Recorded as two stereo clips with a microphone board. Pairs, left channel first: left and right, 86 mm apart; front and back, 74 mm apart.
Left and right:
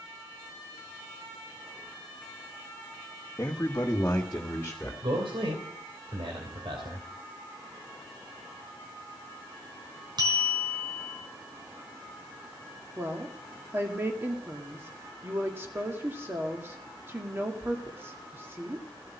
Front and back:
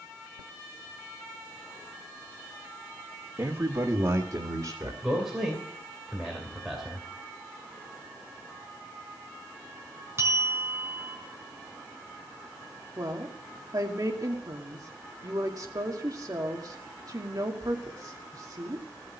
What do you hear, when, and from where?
3.4 s a man speaking: 145° left, 1.2 m; by 4.9 s 165° left, 2.5 m
5.0 s a man speaking: 95° right, 3 m
10.2 s a bell: 125° right, 4.5 m
13.0 s a woman speaking: 150° right, 2 m